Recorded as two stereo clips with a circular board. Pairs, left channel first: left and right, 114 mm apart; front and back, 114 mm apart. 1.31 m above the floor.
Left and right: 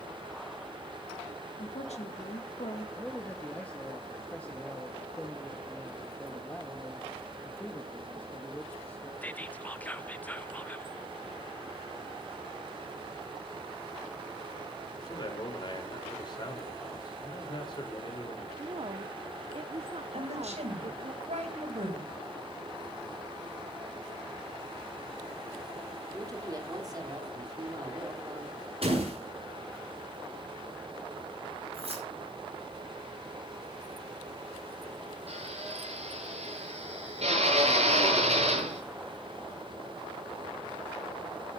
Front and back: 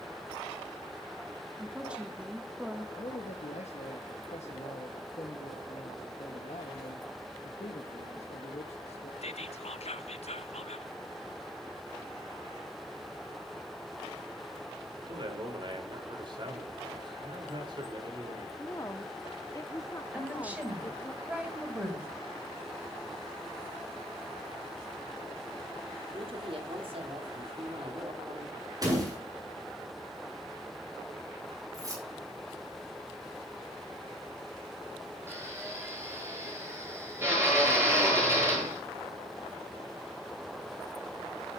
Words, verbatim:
Unfortunately. Well, I always have the accident. That's a lot of things that that overnight, not really sounded nice. It's not so good. No, it was not at all. Right in the room. You took it at one seven up and three nine.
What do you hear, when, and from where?
1.6 s a woman speaking: 100° left, 2 m
3.0 s a man speaking: 15° left, 1.4 m
9.2 s whispering: 15° left, 0.7 m
15.0 s a man speaking: 135° left, 4 m
18.6 s a woman speaking: 60° right, 0.7 m
20.1 s a woman speaking: 100° right, 7 m
26.1 s a woman speaking: 145° right, 3.5 m
28.8 s a door slam: 120° right, 9.5 m
31.7 s keys jangling: 120° right, 8.5 m
35.3 s a drill: 110° right, 9 m